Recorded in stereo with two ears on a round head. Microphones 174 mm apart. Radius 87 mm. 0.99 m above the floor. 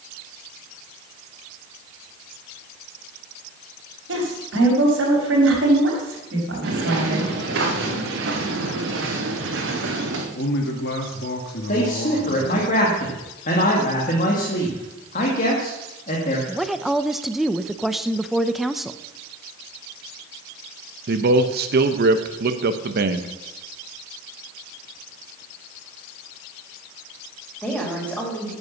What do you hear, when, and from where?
4.1 s a woman speaking: 70° right (ahead or behind), 5 m
6.6 s footsteps: 60° right (ahead or behind), 5 m; by 10.2 s 70° right (ahead or behind), 2.5 m
10.3 s a man speaking: 60° left (ahead or behind), 1.4 m
11.7 s a man speaking: 40° left (ahead or behind), 1.9 m
16.5 s a woman speaking: centre (ahead or behind), 0.6 m
21.1 s a man speaking: 55° right (ahead or behind), 0.9 m
27.6 s a woman speaking: 5° left (ahead or behind), 4 m